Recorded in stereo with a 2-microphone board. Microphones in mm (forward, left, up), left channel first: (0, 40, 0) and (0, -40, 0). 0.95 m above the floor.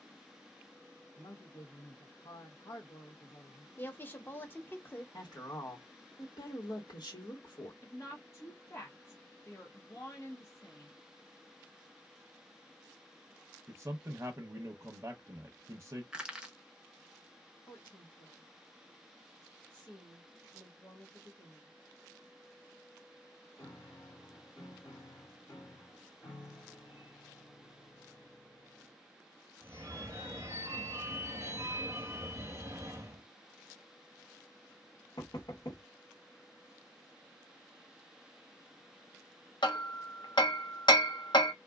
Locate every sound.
1.2 s a woman speaking: 75° left (ahead or behind), 0.8 m
3.8 s a woman speaking: 30° left (ahead or behind), 0.8 m
5.1 s a woman speaking: 70° left (ahead or behind), 1.5 m
7.8 s a woman speaking: 35° left (ahead or behind), 0.9 m
13.7 s a man speaking: 35° right (ahead or behind), 0.7 m
16.1 s crushing: 10° right (ahead or behind), 0.6 m
17.7 s a woman speaking: 70° left (ahead or behind), 1.5 m
23.6 s a piano: 80° left, 1.8 m
29.6 s a phone ringing: 40° right (ahead or behind), 0.7 m
35.2 s knocking: 65° left (ahead or behind), 1.1 m
39.6 s hammering: 90° left, 0.7 m